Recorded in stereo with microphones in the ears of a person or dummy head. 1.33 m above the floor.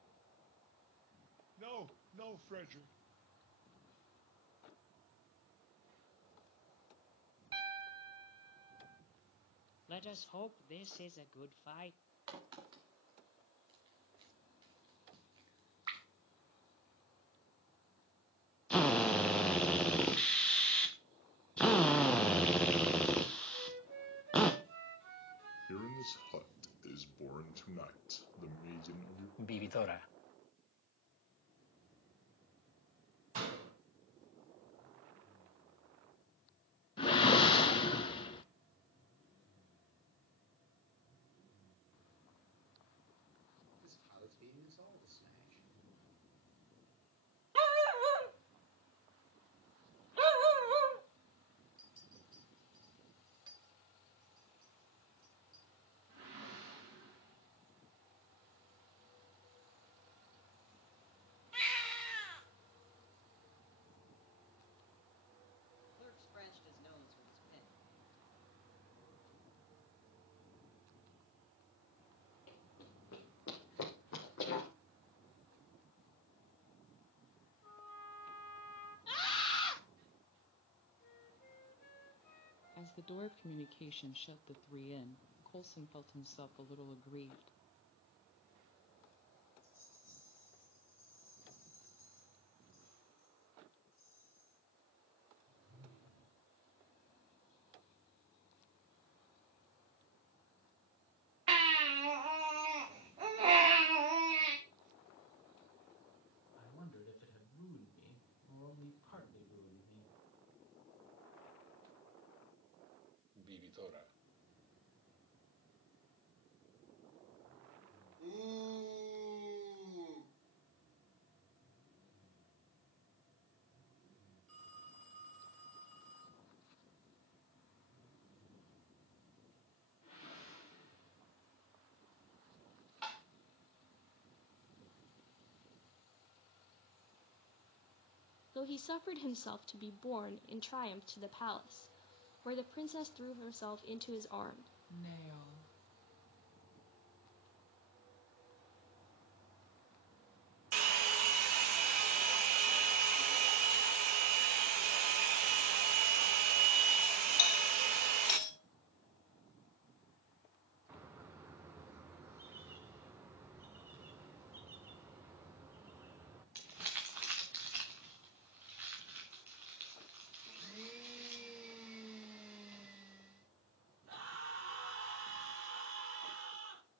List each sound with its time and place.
1.6 s a man speaking: 45° right (ahead or behind), 0.8 m
7.5 s a piano: 25° right (ahead or behind), 1.2 m
9.9 s a man speaking: 40° left (ahead or behind), 0.6 m
12.3 s a crack: 25° right (ahead or behind), 1.3 m
18.7 s a drill: 5° left (ahead or behind), 1.4 m
23.5 s a flute: 60° right (ahead or behind), 4.5 m
25.7 s a man speaking: 55° left (ahead or behind), 1.2 m
29.4 s a man speaking: 50° left (ahead or behind), 0.5 m
33.3 s a door slam: 40° right (ahead or behind), 7 m
37.0 s a whoosh: 25° left (ahead or behind), 0.6 m
43.8 s a man speaking: 85° right, 5.5 m
47.5 s a dog barking: 35° right (ahead or behind), 1.2 m
51.8 s a clink: 25° right (ahead or behind), 1.6 m
56.1 s a whoosh: 25° right (ahead or behind), 6.5 m
61.5 s a baby crying: 5° left (ahead or behind), 1.8 m
65.9 s a man speaking: 75° left (ahead or behind), 2 m
72.5 s running footsteps: 45° left (ahead or behind), 3 m; by 74.7 s 60° left (ahead or behind), 3 m
77.6 s a trumpet: 80° left, 3.5 m
79.1 s a scream: 25° left (ahead or behind), 1.8 m
81.0 s a flute: 45° left (ahead or behind), 2.5 m
82.8 s a woman speaking: 30° left (ahead or behind), 0.5 m
89.6 s a rattle: 45° left (ahead or behind), 4.5 m
95.5 s a whoosh: 40° right (ahead or behind), 5.5 m
101.5 s a baby crying: 30° right (ahead or behind), 2 m
106.6 s a man speaking: 85° left, 3.5 m
113.3 s a man speaking: 30° right (ahead or behind), 1.5 m
118.2 s a shout: 70° right (ahead or behind), 3.5 m
124.5 s a phone ringing: 5° left (ahead or behind), 4.5 m
130.0 s a whoosh: 35° left (ahead or behind), 2.5 m
133.0 s tapping: 5° left (ahead or behind), 4.5 m
138.6 s a woman speaking: 20° left (ahead or behind), 0.6 m
144.9 s a woman speaking: 65° left (ahead or behind), 1.6 m
150.7 s a hair dryer: 45° right (ahead or behind), 1.0 m
157.4 s a doorbell: 45° left (ahead or behind), 3 m
160.9 s a bird: 10° right (ahead or behind), 1.0 m
166.6 s crumpling: 10° right (ahead or behind), 2.5 m
170.5 s a blender: 5° right (ahead or behind), 1.0 m
174.1 s a scream: 70° right (ahead or behind), 5.5 m